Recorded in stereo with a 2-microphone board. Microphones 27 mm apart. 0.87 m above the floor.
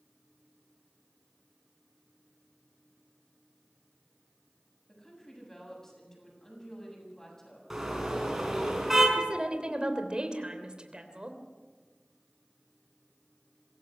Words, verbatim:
The country develops into an undulating plateau. Who said anything about the daytime, Mister Denzel?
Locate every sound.
4.9 s a woman speaking: 15° left (ahead or behind), 7.5 m
7.7 s a car horn: 10° right (ahead or behind), 5 m
9.2 s a woman speaking: 30° right (ahead or behind), 3 m